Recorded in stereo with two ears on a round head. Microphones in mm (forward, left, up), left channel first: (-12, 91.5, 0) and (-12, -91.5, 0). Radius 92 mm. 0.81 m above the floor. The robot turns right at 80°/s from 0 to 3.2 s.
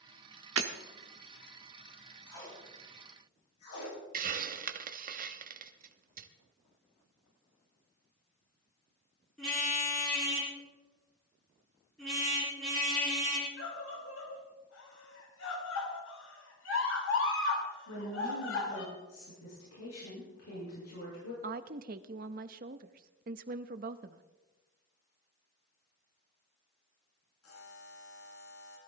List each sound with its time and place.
0.6 s breaking glass: 70° right (ahead or behind), 1.1 m; by 0.7 s 60° right (ahead or behind), 1.1 m
2.3 s tape being pulled: 5° left (ahead or behind), 9.5 m; by 4.0 s 80° left, 9.5 m
4.1 s a hiss: 45° right (ahead or behind), 0.9 m
9.4 s a car horn: 5° left (ahead or behind), 6.5 m
13.6 s a scream: 65° left (ahead or behind), 2.5 m
17.9 s a woman speaking: 85° left, 10 m
21.4 s a woman speaking: 45° right (ahead or behind), 0.7 m
27.4 s a buzzer: 70° left (ahead or behind), 5 m